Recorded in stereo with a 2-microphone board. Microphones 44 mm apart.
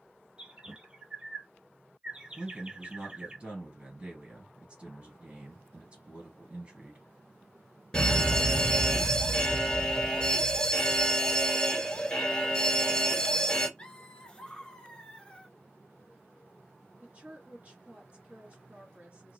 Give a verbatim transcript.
Lincoln was not yet done with Vandalia, its dinners of game, and its political intrigue. The chart which plots Carroll's progress is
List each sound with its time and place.
0.4 s a bird: 20° right (ahead or behind), 0.7 m
2.4 s a man speaking: 25° right (ahead or behind), 2.0 m
7.9 s an alarm: 20° left (ahead or behind), 2 m
13.8 s laughter: 25° left (ahead or behind), 1.1 m
17.0 s a woman speaking: 30° right (ahead or behind), 1.9 m